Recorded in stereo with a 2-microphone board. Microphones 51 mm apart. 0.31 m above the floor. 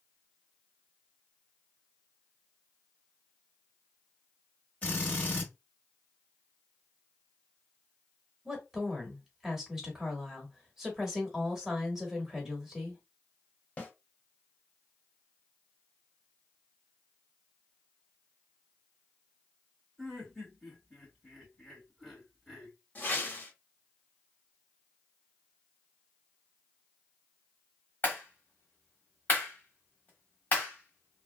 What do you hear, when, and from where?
4.8 s a drill: 30° left (ahead or behind), 1.7 m
8.4 s a woman speaking: 10° right (ahead or behind), 1.0 m
13.8 s a snare drum: 25° left (ahead or behind), 1.2 m
20.0 s laughter: centre (ahead or behind), 2.0 m
22.9 s a whoosh: 35° left (ahead or behind), 0.9 m
28.0 s a clap: 40° left (ahead or behind), 1.1 m